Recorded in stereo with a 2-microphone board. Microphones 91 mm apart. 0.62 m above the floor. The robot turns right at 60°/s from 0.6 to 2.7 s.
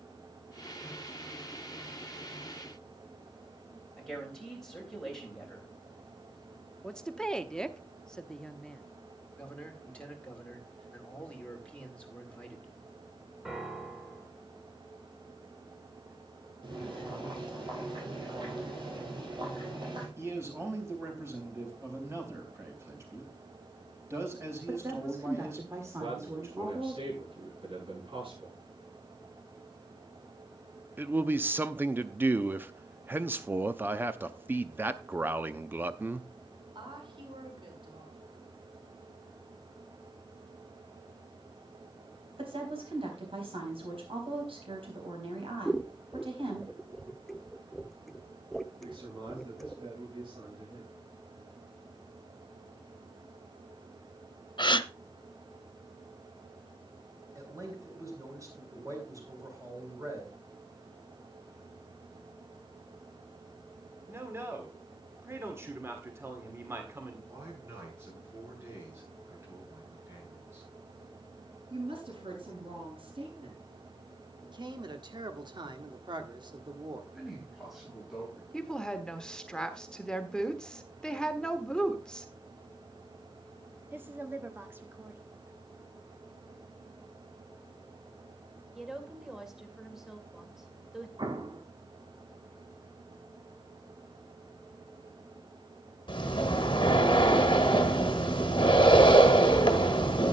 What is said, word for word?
A guaranteed circulation getter. What's to pay, Dick? Said the young man. Governor, Lieutenant Governor, and all the Europeans were invited. He is only the representative of another, cried Fletchby. Does as he is told by his... That which would have stayed with you if it had been possible. It will be something to do if henceforth I have to feed that growling glutton. Ah, he were a good dog. But Zeb was conducted by signs which, although obscure to the ordinary eye, were to him... We surmised that this bed would be assigned to him. At length it was noticed that the white was overhauled red. No, no. Pray don't shoot him after telling him he might come in five nights and four days, I told my companions. You must have heard some wrong statement. It came at a terrible time in the progress of the war. Any possible doubt. People had no straps to their boots. They had no boots. This is a Liverbox recording. He had opened the oyster for himself once. Those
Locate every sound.
4.0 s a woman speaking: 5° left (ahead or behind), 3.5 m
6.8 s a woman speaking: 10° left (ahead or behind), 0.8 m
9.3 s a man speaking: 10° left (ahead or behind), 2 m
13.4 s a piano: 5° right (ahead or behind), 1.9 m
16.6 s boiling: 55° right (ahead or behind), 4 m
20.2 s a man speaking: 30° right (ahead or behind), 3.5 m
24.7 s a woman speaking: 30° right (ahead or behind), 1.8 m
26.0 s a man speaking: 80° right, 6.5 m
31.0 s a man speaking: 20° right (ahead or behind), 0.6 m
36.8 s a woman speaking: 65° right (ahead or behind), 2.5 m
42.4 s a woman speaking: 80° right, 4 m
45.6 s scissors: centre (ahead or behind), 0.5 m
48.8 s a man speaking: 70° right (ahead or behind), 4.5 m
54.6 s a gasp: 60° left (ahead or behind), 0.6 m
57.4 s a man speaking: 40° right (ahead or behind), 4.5 m
64.1 s a man speaking: 25° right (ahead or behind), 2.0 m
67.3 s a man speaking: 30° right (ahead or behind), 7 m
71.7 s a woman speaking: 75° right (ahead or behind), 7 m
74.4 s a man speaking: 55° right (ahead or behind), 1.3 m
77.2 s a man speaking: 5° right (ahead or behind), 4 m
78.5 s a woman speaking: 10° left (ahead or behind), 1.4 m
83.9 s a woman speaking: 25° right (ahead or behind), 1.3 m
88.8 s a woman speaking: 5° right (ahead or behind), 1.9 m
91.2 s an explosion: 55° right (ahead or behind), 1.3 m
96.1 s breathing: 60° left (ahead or behind), 1.4 m